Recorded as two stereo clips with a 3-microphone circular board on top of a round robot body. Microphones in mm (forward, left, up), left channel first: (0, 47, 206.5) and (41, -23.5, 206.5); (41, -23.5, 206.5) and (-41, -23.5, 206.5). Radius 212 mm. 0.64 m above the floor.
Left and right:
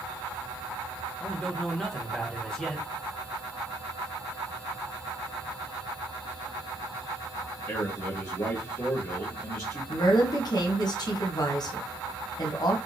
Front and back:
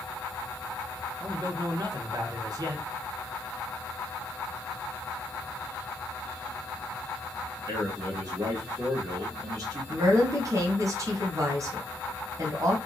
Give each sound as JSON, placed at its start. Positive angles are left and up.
{"t": 1.2, "sound": "a man speaking", "azimuth_deg": -160, "distance_m": 1.3}
{"t": 7.7, "sound": "a man speaking", "azimuth_deg": 170, "distance_m": 1.5}
{"t": 9.9, "sound": "a woman speaking", "azimuth_deg": 140, "distance_m": 1.3}